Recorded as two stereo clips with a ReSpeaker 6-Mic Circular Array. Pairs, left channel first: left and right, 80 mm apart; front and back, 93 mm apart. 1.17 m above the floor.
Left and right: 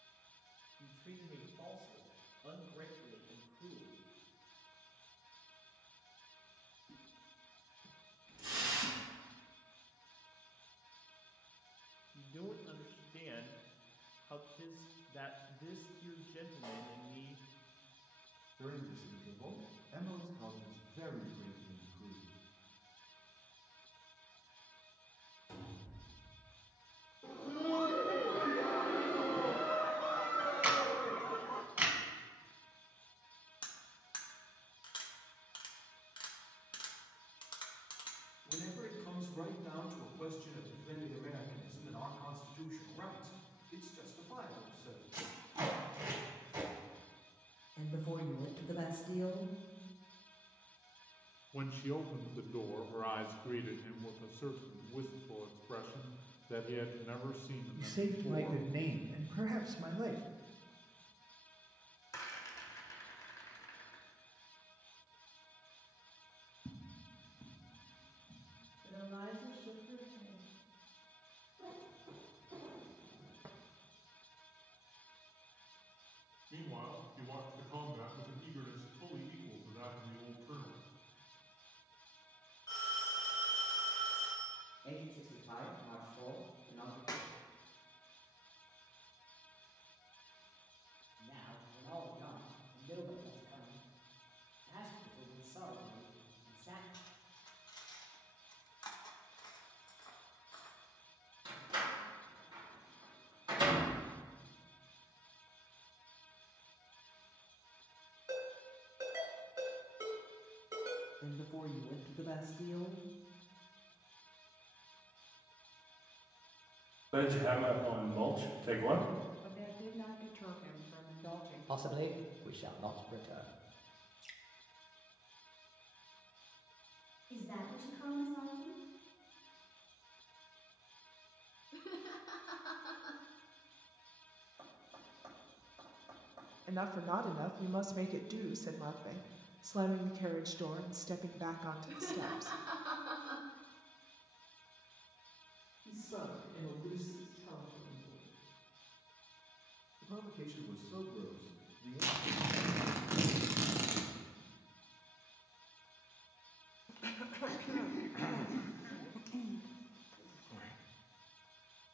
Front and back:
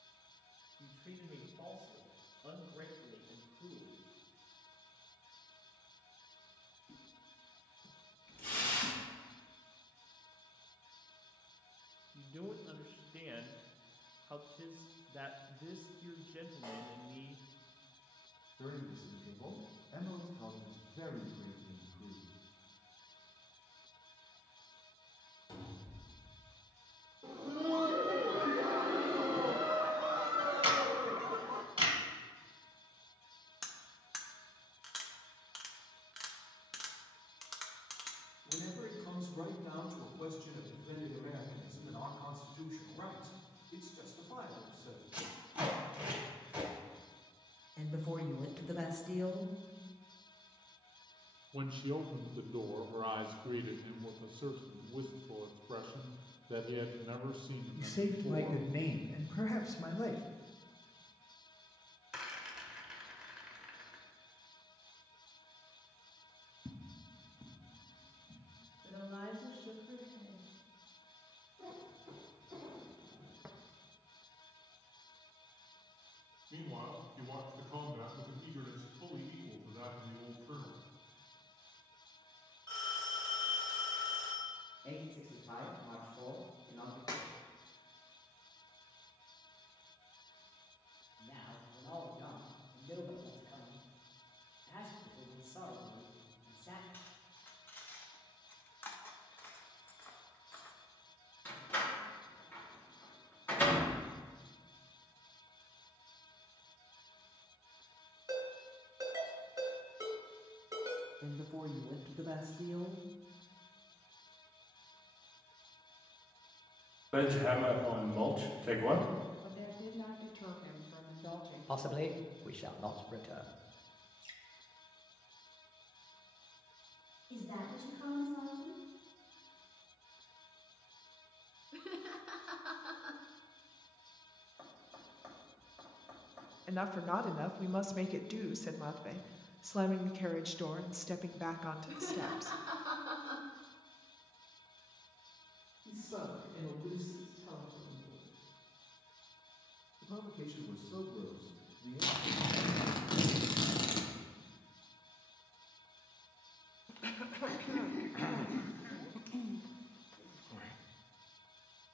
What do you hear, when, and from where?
0.8 s a man speaking: 100° right, 1.3 m
6.9 s a splash: 70° right, 3.5 m
12.1 s a man speaking: 125° left, 0.6 m
16.6 s a snare drum: 55° left, 3 m
18.6 s a man speaking: 45° right, 1.1 m
25.5 s a cupboard door: 35° left, 2 m
27.2 s laughter: 140° left, 0.5 m
30.6 s a camera shutter: 155° right, 1.3 m
33.6 s cutlery clinking: 90° left, 0.8 m
38.5 s a man speaking: 15° left, 2 m
45.1 s tape being pulled: 105° right, 2.5 m
47.8 s a woman speaking: 90° left, 1.5 m
51.5 s a man speaking: 150° left, 0.7 m
57.8 s a man speaking: 55° right, 0.8 m
62.1 s a rattle: 100° left, 1.1 m
66.7 s footsteps: 70° left, 1.4 m; by 68.4 s 45° left, 3.5 m
68.8 s a woman speaking: 85° right, 2.5 m
71.6 s a cat meowing: 105° right, 2.5 m
73.4 s tapping: 110° right, 0.9 m
76.5 s a man speaking: 135° right, 2.0 m
82.7 s a phone ringing: 45° left, 3.5 m
84.8 s a man speaking: 65° left, 2 m
87.1 s a clap: 50° left, 1.1 m
91.2 s a man speaking: 60° right, 2.0 m
96.9 s cutlery clinking: 65° left, 0.8 m
101.5 s a door slam: 70° right, 1.6 m
108.3 s a ringtone: 125° right, 3 m
111.2 s a woman speaking: 125° left, 0.7 m
117.1 s hammering: 100° right, 1.2 m
119.4 s a woman speaking: 30° left, 1.2 m
121.7 s a man speaking: 80° right, 0.8 m
124.2 s dripping: 175° right, 0.8 m
127.3 s a woman speaking: 25° left, 2 m
131.7 s laughter: 105° left, 0.9 m
134.6 s tapping: 105° right, 2.5 m
136.7 s a woman speaking: 95° right, 0.6 m
141.9 s laughter: 120° right, 1.7 m
145.8 s a woman speaking: 65° left, 3 m
150.0 s a man speaking: 45° right, 1.3 m
152.0 s tearing paper: 35° right, 0.6 m
156.9 s throat clearing: 55° left, 0.5 m